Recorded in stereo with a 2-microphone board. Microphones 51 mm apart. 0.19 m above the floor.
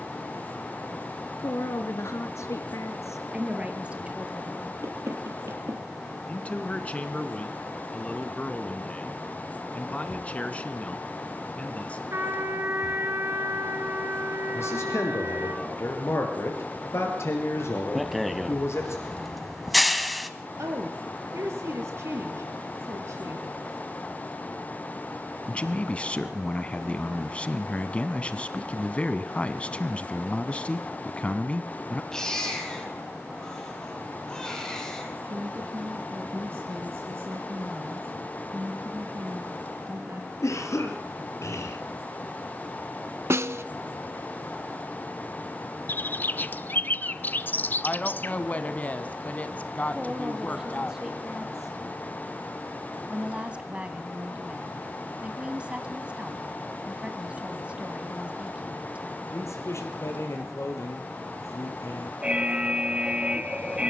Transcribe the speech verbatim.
Four over the hot sweet grass, and you're right, Mister Children. Into her chamber went a little girl one day, and by a chair she knelt, and thus. Missus Kendall had a daughter, Margaret, about ten years old, okay, who was at school. Oh, your seat is Kenny, said she. And you may be certain when I have the honor of seeing her again, I shall speak in the very highest terms of your modesty, economy, and... I don't know what it is, but it's got to be worked out. When the last wagon moved away, McLean sat in the stump, and Perkins told the story he was aching to tell. Insufficient bedding and clothing, food and...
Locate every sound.
1.4 s a woman speaking: 65° left (ahead or behind), 2.5 m
3.3 s a woman speaking: 20° right (ahead or behind), 3 m
4.8 s knocking: 75° right (ahead or behind), 4 m
6.3 s a man speaking: 25° left (ahead or behind), 1.7 m
12.1 s a trumpet: 50° right (ahead or behind), 3.5 m
14.5 s a man speaking: 55° left (ahead or behind), 5 m
17.9 s a rattle: centre (ahead or behind), 1.1 m
20.6 s a woman speaking: 60° right (ahead or behind), 5 m
25.4 s a man speaking: 25° left (ahead or behind), 1.3 m
32.1 s a baby crying: 15° left (ahead or behind), 3.5 m
35.2 s a woman speaking: 50° right (ahead or behind), 2.5 m
40.4 s a cough: 75° left (ahead or behind), 3.5 m
43.3 s a snare drum: 55° right (ahead or behind), 0.7 m
45.9 s a bird: 40° left (ahead or behind), 0.6 m
47.8 s a woman speaking: 30° left (ahead or behind), 1.2 m
49.9 s a woman speaking: 10° right (ahead or behind), 4.5 m
53.1 s a woman speaking: 20° right (ahead or behind), 1.3 m
59.3 s a man speaking: 65° left (ahead or behind), 4 m
62.2 s an alarm: 20° right (ahead or behind), 1.3 m